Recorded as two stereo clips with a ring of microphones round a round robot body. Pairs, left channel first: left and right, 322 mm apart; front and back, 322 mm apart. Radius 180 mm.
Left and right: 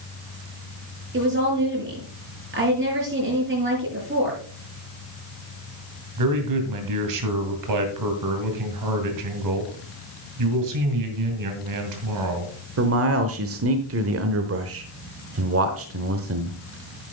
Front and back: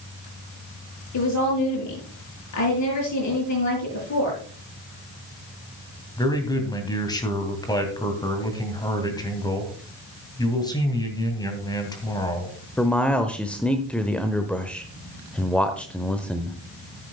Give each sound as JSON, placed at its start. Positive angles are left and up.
{"t": 1.1, "sound": "a woman speaking", "azimuth_deg": -35, "distance_m": 8.0}
{"t": 6.2, "sound": "a man speaking", "azimuth_deg": -80, "distance_m": 2.5}
{"t": 12.8, "sound": "a man speaking", "azimuth_deg": -85, "distance_m": 1.0}